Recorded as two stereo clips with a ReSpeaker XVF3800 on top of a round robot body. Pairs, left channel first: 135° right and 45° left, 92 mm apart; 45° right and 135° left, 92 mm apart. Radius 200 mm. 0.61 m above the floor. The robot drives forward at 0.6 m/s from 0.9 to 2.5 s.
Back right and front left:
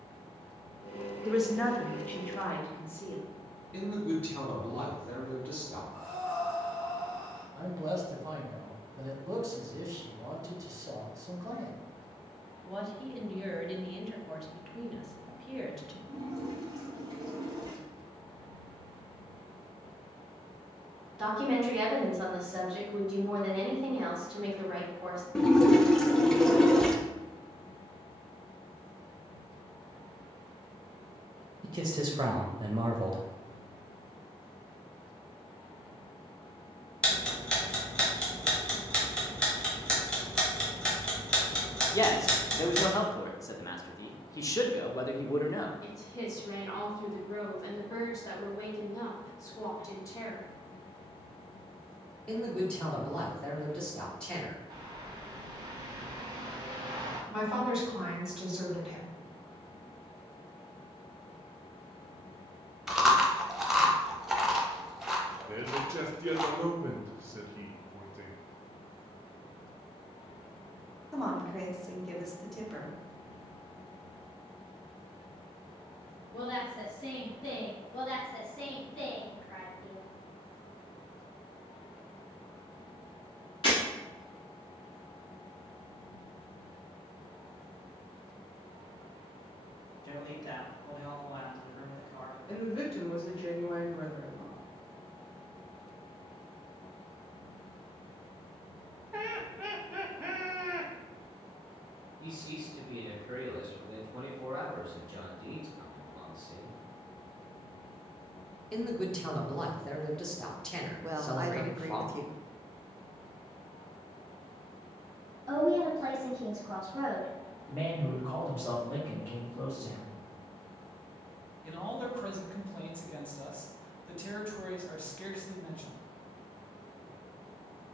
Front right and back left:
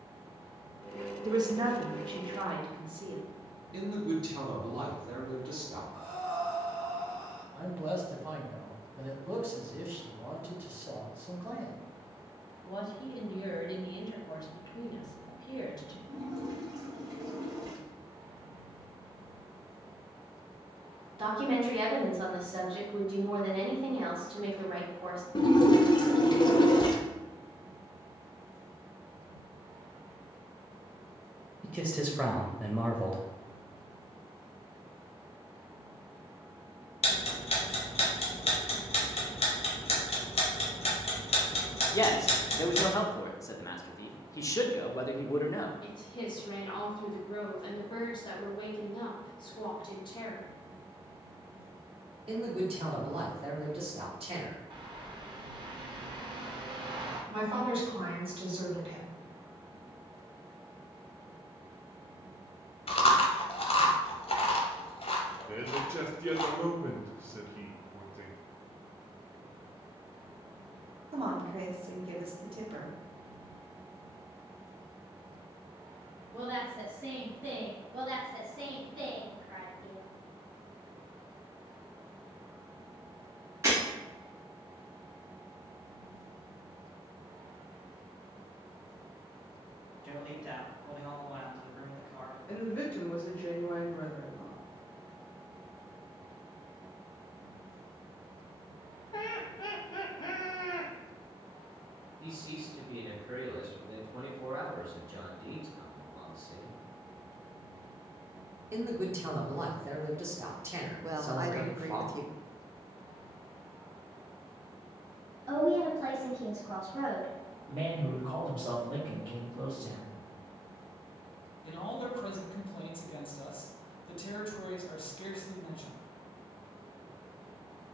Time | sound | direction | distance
1.2 | a woman speaking | 120° left | 0.7 m
3.7 | a man speaking | 155° left | 1.8 m
5.9 | breathing | 160° left | 1.3 m
7.5 | a man speaking | 80° left | 1.1 m
12.7 | a woman speaking | 45° right | 1.0 m
16.1 | a splash | 90° left | 1.0 m
21.2 | a woman speaking | 130° left | 1.4 m
25.4 | a splash | 50° right | 0.7 m
31.6 | a man speaking | 65° left | 0.7 m
37.0 | ticking | 55° right | 0.7 m
41.9 | a man speaking | 90° right | 0.7 m
45.8 | a woman speaking | 85° right | 1.3 m
52.3 | a man speaking | 145° left | 1.7 m
54.7 | a bird | 95° left | 0.5 m
57.3 | a woman speaking | 130° left | 1.9 m
62.9 | chewing | 40° right | 0.6 m
65.5 | a man speaking | 85° left | 0.7 m
71.1 | a woman speaking | 140° left | 1.2 m
76.3 | a woman speaking | 165° right | 1.4 m
77.9 | a woman speaking | 150° left | 1.7 m
83.6 | breaking glass | 165° right | 0.9 m
90.0 | a man speaking | 150° right | 1.5 m
92.5 | a woman speaking | 115° right | 1.5 m
99.1 | laughter | 30° right | 0.7 m
102.2 | a man speaking | 90° left | 1.7 m
108.7 | a man speaking | 150° left | 1.0 m
111.0 | a woman speaking | 95° left | 0.7 m
115.5 | a woman speaking | 85° left | 1.7 m
117.7 | a man speaking | 165° left | 1.1 m
121.6 | a man speaking | 60° right | 1.0 m